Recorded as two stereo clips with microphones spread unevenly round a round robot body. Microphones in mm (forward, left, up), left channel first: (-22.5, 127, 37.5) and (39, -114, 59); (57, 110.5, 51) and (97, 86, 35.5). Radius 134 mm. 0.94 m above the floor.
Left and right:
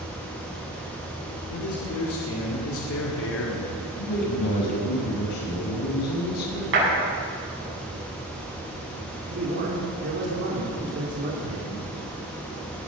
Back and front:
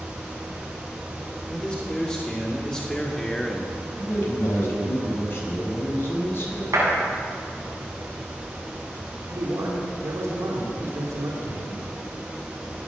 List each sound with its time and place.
1.5 s a man speaking: 80° left, 3 m; by 3.8 s 60° left, 1.5 m
4.0 s a man speaking: 110° left, 6.5 m
6.7 s a clap: 35° right, 7.5 m
9.3 s a man speaking: 30° right, 3 m